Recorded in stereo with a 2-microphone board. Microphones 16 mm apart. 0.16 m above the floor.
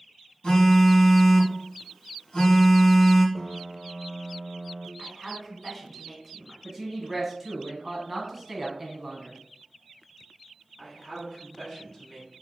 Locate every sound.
0.4 s a phone buzzing: 50° left (ahead or behind), 1.3 m
3.4 s a piano: centre (ahead or behind), 0.7 m
5.0 s a woman speaking: 10° left (ahead or behind), 1.5 m
6.6 s a woman speaking: 20° right (ahead or behind), 1.2 m
10.8 s a woman speaking: 20° left (ahead or behind), 1.8 m